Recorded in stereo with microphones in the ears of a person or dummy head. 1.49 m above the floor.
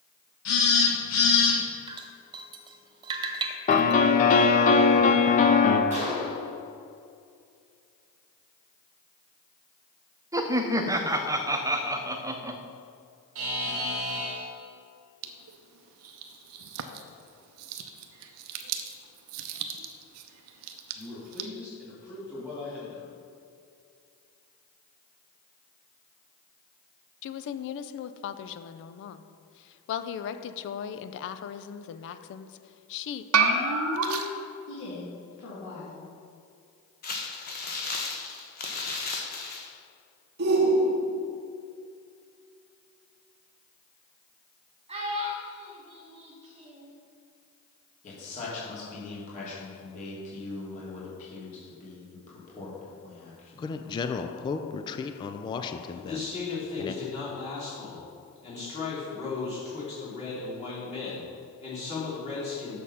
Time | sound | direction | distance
0.5 | a phone buzzing | 70° left (ahead or behind) | 2.5 m
1.9 | dripping | 25° right (ahead or behind) | 0.6 m
3.7 | a piano | 40° left (ahead or behind) | 0.9 m
5.9 | a gunshot | 10° right (ahead or behind) | 1.5 m
10.3 | laughter | 15° right (ahead or behind) | 0.7 m
13.3 | a buzzer | 45° right (ahead or behind) | 1.4 m
15.2 | crushing | 65° right (ahead or behind) | 0.6 m
20.9 | a man speaking | 15° left (ahead or behind) | 3 m
27.2 | a woman speaking | 65° left (ahead or behind) | 0.6 m
33.3 | a bell | 75° right (ahead or behind) | 0.8 m
34.7 | a woman speaking | 60° left (ahead or behind) | 2 m
37.0 | crumpling | 45° left (ahead or behind) | 1.3 m
40.4 | a shout | 55° right (ahead or behind) | 1.2 m
44.9 | a child speaking | 25° right (ahead or behind) | 1.4 m
48.0 | a man speaking | 35° left (ahead or behind) | 2.5 m
53.6 | a man speaking | 20° left (ahead or behind) | 0.5 m
55.9 | a man speaking | 35° left (ahead or behind) | 3 m